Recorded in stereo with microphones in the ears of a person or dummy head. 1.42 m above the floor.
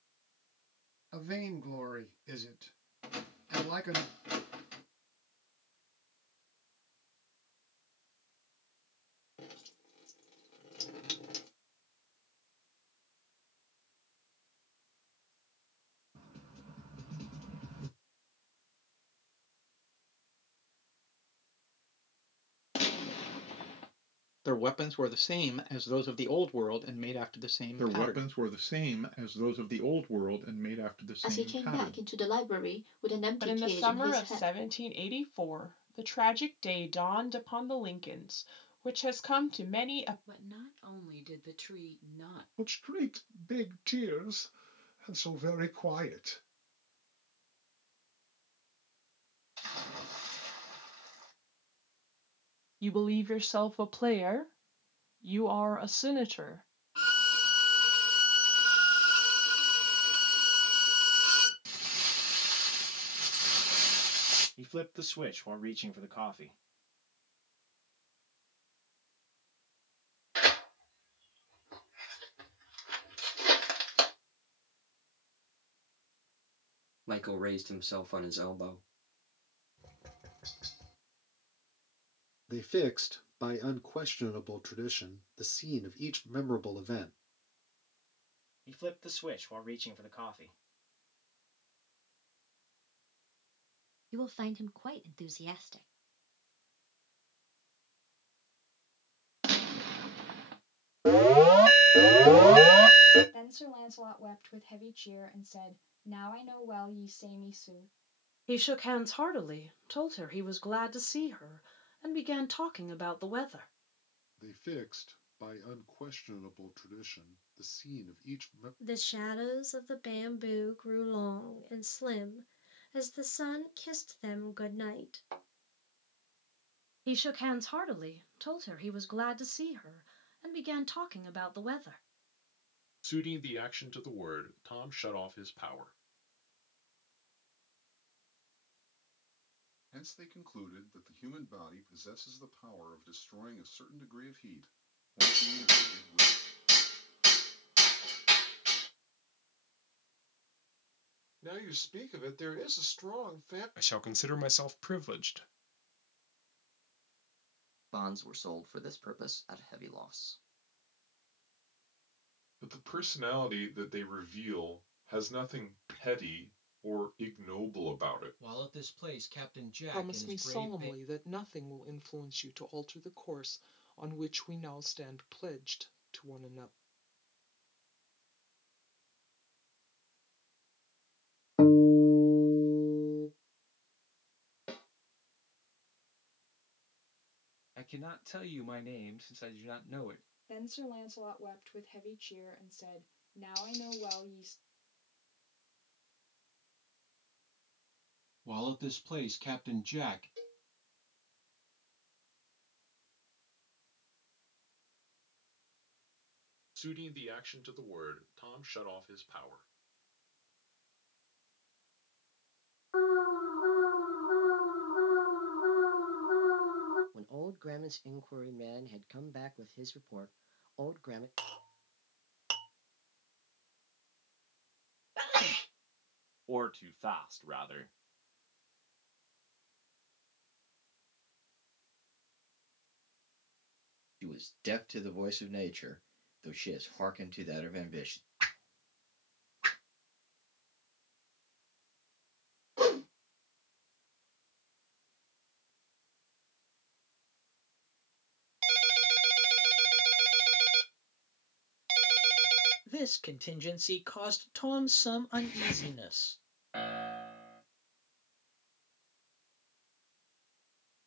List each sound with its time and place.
1.1 s a man speaking: 75° right (ahead or behind), 1.5 m
3.0 s a rattle: 5° right (ahead or behind), 1.3 m
9.4 s dripping: 40° left (ahead or behind), 0.9 m
16.1 s a rattle: 30° right (ahead or behind), 1.0 m
22.8 s a gunshot: 30° left (ahead or behind), 0.5 m
24.4 s a man speaking: 25° left (ahead or behind), 0.6 m
27.8 s a man speaking: 50° right (ahead or behind), 0.5 m
31.2 s a woman speaking: 35° left (ahead or behind), 0.9 m
33.4 s a woman speaking: 30° left (ahead or behind), 0.8 m
40.3 s a woman speaking: 70° right (ahead or behind), 1.1 m
42.6 s a man speaking: 50° right (ahead or behind), 0.8 m
49.6 s a splash: 25° right (ahead or behind), 1.5 m
52.8 s a woman speaking: 10° right (ahead or behind), 0.6 m
57.0 s a violin: 20° right (ahead or behind), 1.7 m
61.6 s crumpling: 40° right (ahead or behind), 0.7 m
64.6 s a man speaking: 30° right (ahead or behind), 0.6 m
70.3 s tearing paper: 70° right (ahead or behind), 1.1 m
77.1 s a man speaking: 70° right (ahead or behind), 0.9 m
79.8 s tapping: 20° right (ahead or behind), 1.3 m
82.5 s a man speaking: 5° left (ahead or behind), 0.6 m
88.7 s a man speaking: 5° right (ahead or behind), 1.1 m
94.1 s a woman speaking: 60° right (ahead or behind), 0.5 m
99.4 s a gunshot: 65° right (ahead or behind), 0.5 m
101.0 s an alarm: 20° right (ahead or behind), 1.5 m
103.3 s a woman speaking: 35° left (ahead or behind), 1.1 m
108.5 s a woman speaking: 10° left (ahead or behind), 1.0 m
114.4 s a man speaking: 45° left (ahead or behind), 0.5 m
118.8 s a woman speaking: 65° left (ahead or behind), 0.7 m
125.3 s a thud: 60° right (ahead or behind), 1.3 m
127.1 s a woman speaking: 70° right (ahead or behind), 0.8 m
133.0 s a man speaking: 65° left (ahead or behind), 0.9 m
139.9 s a man speaking: centre (ahead or behind), 1.1 m
145.2 s hammering: 35° right (ahead or behind), 0.8 m
151.4 s a man speaking: 20° right (ahead or behind), 1.3 m
153.8 s a man speaking: 70° left (ahead or behind), 0.6 m
157.9 s a man speaking: 60° right (ahead or behind), 0.6 m
162.6 s a man speaking: 30° right (ahead or behind), 1.3 m
168.4 s a man speaking: 75° right (ahead or behind), 1.4 m
169.9 s a woman speaking: 5° right (ahead or behind), 0.7 m
181.6 s a guitar: 25° left (ahead or behind), 0.9 m
184.7 s a snare drum: 5° left (ahead or behind), 0.8 m
187.8 s a man speaking: 40° left (ahead or behind), 1.1 m
190.5 s a woman speaking: 40° left (ahead or behind), 0.9 m
193.6 s scissors: 20° right (ahead or behind), 1.2 m
198.4 s a man speaking: 20° right (ahead or behind), 1.6 m
200.4 s a cowbell: 80° right, 1.4 m
206.8 s a man speaking: 75° right (ahead or behind), 1.1 m
212.9 s an alarm: 60° left (ahead or behind), 0.7 m
217.1 s a man speaking: 65° right (ahead or behind), 0.5 m
221.4 s a clink: 55° right (ahead or behind), 0.6 m
225.2 s a sneeze: 70° right (ahead or behind), 0.9 m
226.5 s a man speaking: 35° right (ahead or behind), 0.6 m
234.2 s a man speaking: 50° right (ahead or behind), 0.9 m
238.4 s a whoosh: 25° right (ahead or behind), 1.5 m
242.8 s a whoosh: 25° right (ahead or behind), 1.6 m
248.6 s a ringtone: 40° right (ahead or behind), 0.5 m
252.9 s a man speaking: 10° left (ahead or behind), 0.7 m
255.3 s a crack: 40° left (ahead or behind), 0.5 m
256.7 s a piano: 5° right (ahead or behind), 1.3 m